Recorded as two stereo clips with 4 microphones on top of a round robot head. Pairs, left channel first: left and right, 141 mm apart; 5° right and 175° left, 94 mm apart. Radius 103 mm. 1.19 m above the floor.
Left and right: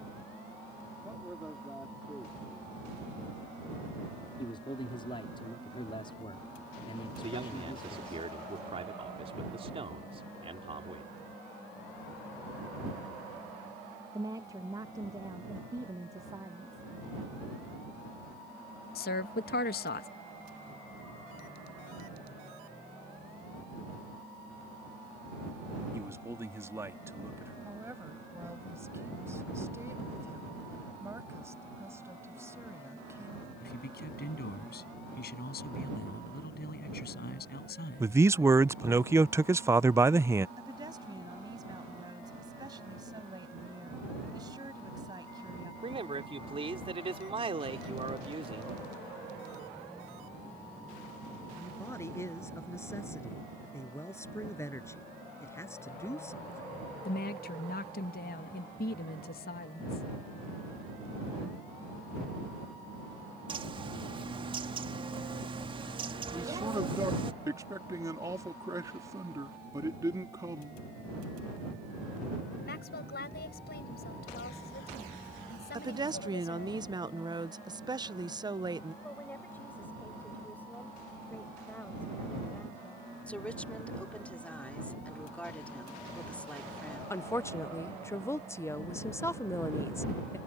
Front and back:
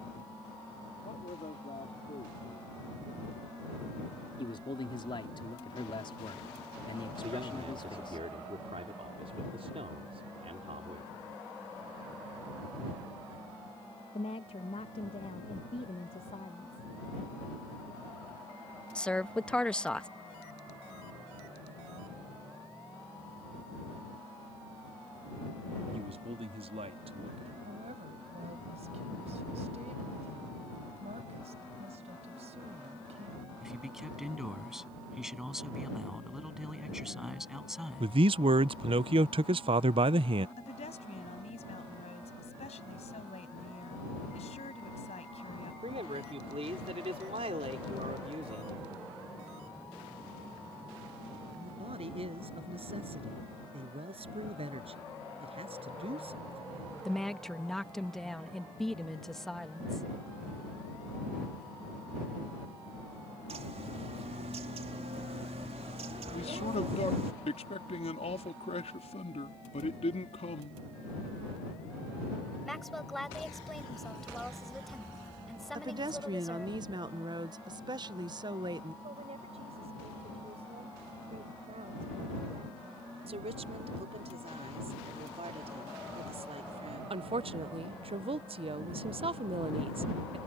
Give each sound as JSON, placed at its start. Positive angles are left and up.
{"t": 1.0, "sound": "a man speaking", "azimuth_deg": -10}
{"t": 4.4, "sound": "a man speaking", "azimuth_deg": 30}
{"t": 7.2, "sound": "a man speaking", "azimuth_deg": -140}
{"t": 14.1, "sound": "a woman speaking", "azimuth_deg": -25}
{"t": 18.9, "sound": "a woman speaking", "azimuth_deg": 75}
{"t": 25.9, "sound": "a man speaking", "azimuth_deg": -160}
{"t": 27.6, "sound": "a woman speaking", "azimuth_deg": -160}
{"t": 33.6, "sound": "a man speaking", "azimuth_deg": 90}
{"t": 38.0, "sound": "a man speaking", "azimuth_deg": -160}
{"t": 40.6, "sound": "a woman speaking", "azimuth_deg": -25}
{"t": 45.8, "sound": "a man speaking", "azimuth_deg": -145}
{"t": 51.6, "sound": "a man speaking", "azimuth_deg": 160}
{"t": 57.0, "sound": "a woman speaking", "azimuth_deg": 80}
{"t": 63.5, "sound": "a bird", "azimuth_deg": -145}
{"t": 66.3, "sound": "a man speaking", "azimuth_deg": -20}
{"t": 72.7, "sound": "a woman speaking", "azimuth_deg": 85}
{"t": 75.7, "sound": "a woman speaking", "azimuth_deg": -150}
{"t": 79.0, "sound": "a woman speaking", "azimuth_deg": 165}
{"t": 83.3, "sound": "a woman speaking", "azimuth_deg": 170}
{"t": 87.1, "sound": "a woman speaking", "azimuth_deg": 160}